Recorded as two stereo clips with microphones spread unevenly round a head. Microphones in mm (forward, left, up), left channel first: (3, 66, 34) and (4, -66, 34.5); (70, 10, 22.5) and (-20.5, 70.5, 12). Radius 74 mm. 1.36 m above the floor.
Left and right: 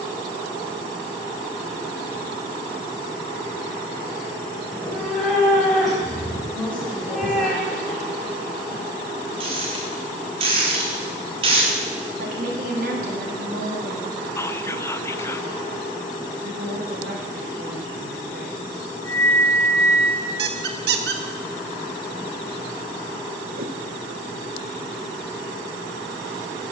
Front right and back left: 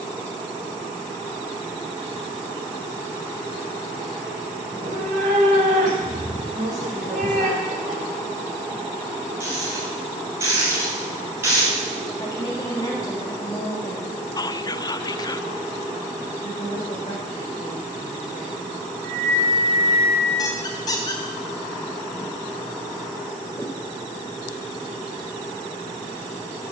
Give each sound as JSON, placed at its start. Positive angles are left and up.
{"t": 4.7, "sound": "a cat meowing", "azimuth_deg": 180, "distance_m": 2.5}
{"t": 6.5, "sound": "a woman speaking", "azimuth_deg": 170, "distance_m": 5.0}
{"t": 9.4, "sound": "a rattle", "azimuth_deg": -140, "distance_m": 3.5}
{"t": 12.2, "sound": "a woman speaking", "azimuth_deg": -100, "distance_m": 3.0}
{"t": 14.4, "sound": "whispering", "azimuth_deg": 20, "distance_m": 0.6}
{"t": 16.4, "sound": "a woman speaking", "azimuth_deg": -70, "distance_m": 5.0}
{"t": 19.0, "sound": "a flute", "azimuth_deg": 155, "distance_m": 5.5}
{"t": 20.4, "sound": "a squeak", "azimuth_deg": -95, "distance_m": 0.9}
{"t": 23.6, "sound": "a whoosh", "azimuth_deg": -105, "distance_m": 0.9}